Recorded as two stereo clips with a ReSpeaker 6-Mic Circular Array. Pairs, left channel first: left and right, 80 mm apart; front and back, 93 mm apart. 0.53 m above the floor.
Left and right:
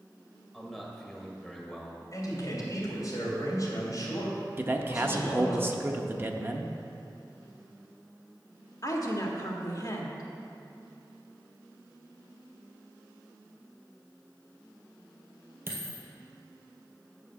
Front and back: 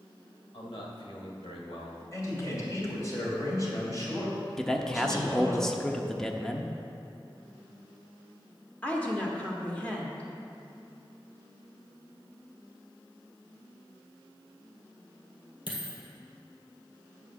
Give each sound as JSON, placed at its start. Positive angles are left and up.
{"t": 0.5, "sound": "a man speaking", "azimuth_deg": 0, "distance_m": 1.8}
{"t": 2.1, "sound": "a man speaking", "azimuth_deg": 50, "distance_m": 2.5}
{"t": 4.6, "sound": "a man speaking", "azimuth_deg": -80, "distance_m": 0.7}
{"t": 8.8, "sound": "a woman speaking", "azimuth_deg": 70, "distance_m": 1.3}
{"t": 15.7, "sound": "a dropped coin", "azimuth_deg": -30, "distance_m": 1.9}